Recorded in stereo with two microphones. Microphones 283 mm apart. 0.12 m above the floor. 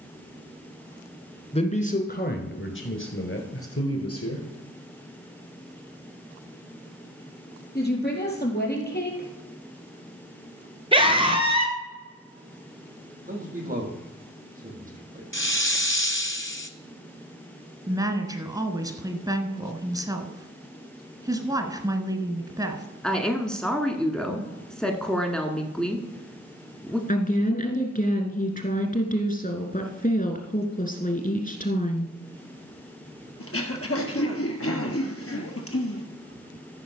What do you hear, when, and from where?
1.5 s a man speaking: 20° left (ahead or behind), 1.2 m; by 4.5 s 60° left (ahead or behind), 2 m
7.8 s a woman speaking: 35° left (ahead or behind), 4 m
10.9 s a scream: 20° right (ahead or behind), 2.5 m
13.3 s a man speaking: 30° right (ahead or behind), 4 m
15.3 s a hiss: 45° left (ahead or behind), 0.8 m
17.9 s a woman speaking: 10° right (ahead or behind), 1.1 m
23.0 s a woman speaking: 5° left (ahead or behind), 1.3 m
27.1 s a woman speaking: 30° left (ahead or behind), 1.7 m
33.4 s throat clearing: 55° left (ahead or behind), 1.5 m